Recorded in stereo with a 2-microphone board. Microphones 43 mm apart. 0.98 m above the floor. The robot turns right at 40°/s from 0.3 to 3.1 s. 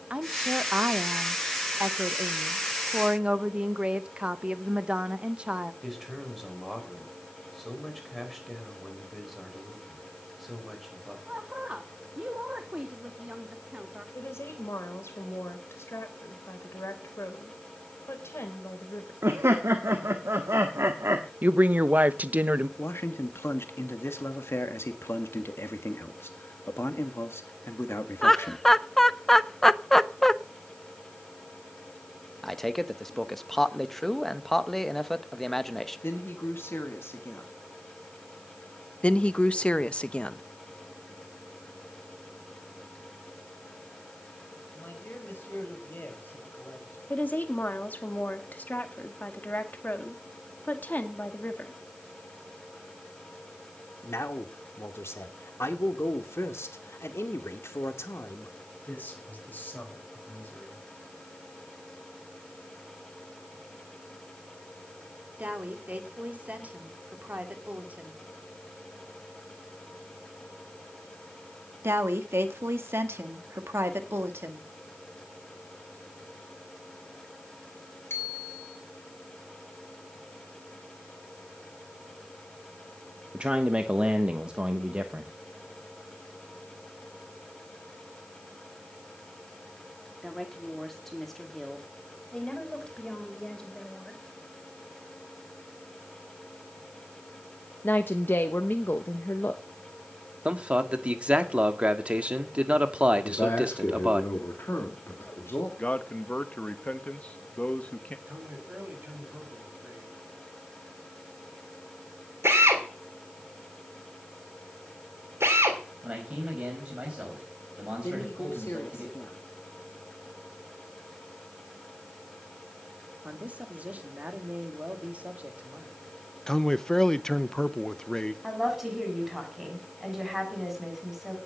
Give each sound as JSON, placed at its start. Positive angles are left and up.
{"t": 0.1, "sound": "a woman speaking", "azimuth_deg": -140, "distance_m": 0.9}
{"t": 5.8, "sound": "a man speaking", "side_deg": 0, "distance_m": 5.0}
{"t": 11.3, "sound": "a woman speaking", "side_deg": -25, "distance_m": 1.4}
{"t": 14.2, "sound": "a woman speaking", "side_deg": 80, "distance_m": 3.5}
{"t": 19.2, "sound": "laughter", "side_deg": -85, "distance_m": 1.8}
{"t": 21.4, "sound": "a woman speaking", "side_deg": -40, "distance_m": 0.8}
{"t": 22.8, "sound": "a man speaking", "side_deg": 70, "distance_m": 1.7}
{"t": 28.2, "sound": "laughter", "side_deg": 10, "distance_m": 0.7}
{"t": 32.4, "sound": "a man speaking", "side_deg": 10, "distance_m": 1.1}
{"t": 36.0, "sound": "a woman speaking", "side_deg": 65, "distance_m": 1.8}
{"t": 39.0, "sound": "a woman speaking", "side_deg": 25, "distance_m": 0.8}
{"t": 44.7, "sound": "a man speaking", "side_deg": 50, "distance_m": 5.0}
{"t": 47.1, "sound": "a woman speaking", "side_deg": 40, "distance_m": 2.0}
{"t": 54.0, "sound": "a man speaking", "side_deg": 85, "distance_m": 2.0}
{"t": 58.9, "sound": "a man speaking", "side_deg": 40, "distance_m": 5.5}
{"t": 65.4, "sound": "a woman speaking", "side_deg": -35, "distance_m": 3.0}
{"t": 71.8, "sound": "a woman speaking", "side_deg": -70, "distance_m": 1.9}
{"t": 78.1, "sound": "a bicycle bell", "side_deg": 65, "distance_m": 4.0}
{"t": 83.3, "sound": "a man speaking", "side_deg": -25, "distance_m": 1.1}
{"t": 90.2, "sound": "a woman speaking", "side_deg": 5, "distance_m": 2.0}
{"t": 92.3, "sound": "a woman speaking", "side_deg": 20, "distance_m": 4.5}
{"t": 97.8, "sound": "a woman speaking", "side_deg": 55, "distance_m": 1.1}
{"t": 100.5, "sound": "a man speaking", "side_deg": -30, "distance_m": 1.6}
{"t": 103.2, "sound": "a man speaking", "side_deg": 70, "distance_m": 2.5}
{"t": 105.8, "sound": "a man speaking", "side_deg": 30, "distance_m": 1.2}
{"t": 108.3, "sound": "a man speaking", "side_deg": -50, "distance_m": 7.5}
{"t": 112.4, "sound": "a drill", "side_deg": -80, "distance_m": 3.5}
{"t": 116.0, "sound": "a man speaking", "side_deg": -30, "distance_m": 5.0}
{"t": 118.0, "sound": "a woman speaking", "side_deg": 70, "distance_m": 1.8}
{"t": 123.2, "sound": "a man speaking", "side_deg": -35, "distance_m": 2.5}
{"t": 126.5, "sound": "a man speaking", "side_deg": 15, "distance_m": 0.7}
{"t": 128.4, "sound": "a woman speaking", "side_deg": -5, "distance_m": 6.5}